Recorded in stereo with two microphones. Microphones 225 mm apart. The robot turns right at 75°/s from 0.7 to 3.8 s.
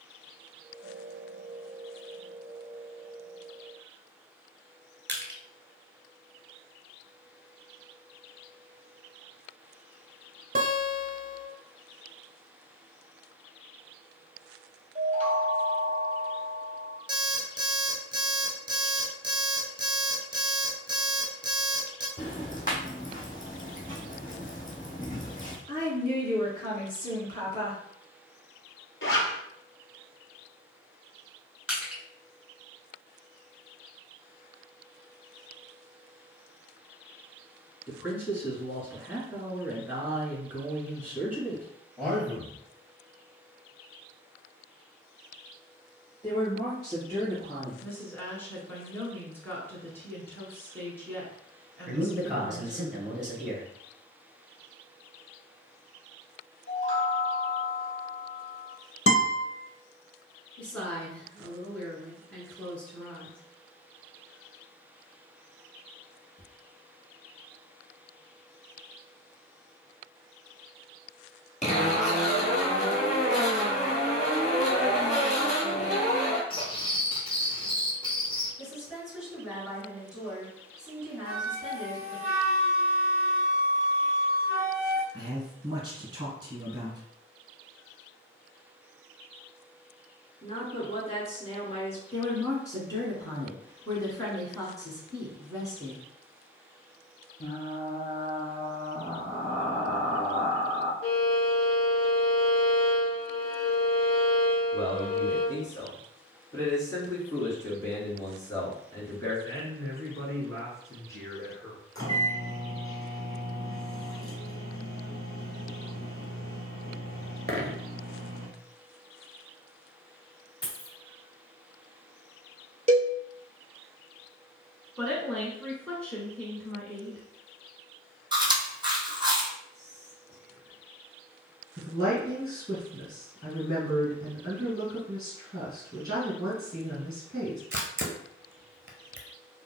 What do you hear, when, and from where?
5.1 s crushing: 50° right (ahead or behind), 0.7 m
10.6 s a guitar: 40° right (ahead or behind), 0.6 m
14.9 s a chime: 35° right (ahead or behind), 0.5 m
17.1 s an alarm clock: 20° right (ahead or behind), 1.1 m
22.2 s ticking: 35° left (ahead or behind), 0.9 m
25.7 s a woman speaking: 20° left (ahead or behind), 1.4 m
29.0 s a zipper: 60° left (ahead or behind), 0.8 m
31.7 s crushing: 5° right (ahead or behind), 1.2 m
37.9 s a man speaking: 10° right (ahead or behind), 1.6 m
42.0 s a man speaking: 10° left (ahead or behind), 1.5 m
46.2 s a woman speaking: 15° left (ahead or behind), 1.9 m
47.8 s a woman speaking: 10° left (ahead or behind), 1.1 m
51.9 s a man speaking: 5° right (ahead or behind), 1.7 m
56.7 s a chime: 65° left (ahead or behind), 0.8 m
59.1 s a guitar: 70° left (ahead or behind), 1.0 m
60.6 s a woman speaking: 5° left (ahead or behind), 1.1 m
66.4 s whispering: 25° right (ahead or behind), 1.4 m
71.6 s a zipper: 35° left (ahead or behind), 1.0 m
76.5 s cutlery clinking: 25° left (ahead or behind), 1.4 m
78.6 s a woman speaking: 5° right (ahead or behind), 1.9 m
81.2 s a flute: 45° left (ahead or behind), 1.0 m
85.1 s a man speaking: 20° right (ahead or behind), 1.2 m
90.4 s a woman speaking: 30° left (ahead or behind), 1.3 m
92.1 s a woman speaking: 15° left (ahead or behind), 1.1 m
97.4 s frying: 45° left (ahead or behind), 0.9 m
101.0 s a violin: 45° left (ahead or behind), 1.0 m
104.7 s a man speaking: 15° left (ahead or behind), 1.2 m
109.5 s a man speaking: 15° left (ahead or behind), 1.2 m
112.0 s a microwave: 15° left (ahead or behind), 1.0 m
117.5 s a dropped coin: 45° right (ahead or behind), 0.6 m
120.6 s a dropped coin: 45° left (ahead or behind), 1.4 m
122.9 s a cowbell: 30° right (ahead or behind), 0.5 m
125.0 s a woman speaking: 5° left (ahead or behind), 1.1 m
128.3 s chewing: 20° right (ahead or behind), 0.7 m
129.7 s whispering: 5° left (ahead or behind), 1.9 m
131.8 s a woman speaking: 15° right (ahead or behind), 1.5 m
137.7 s a camera shutter: 50° right (ahead or behind), 0.7 m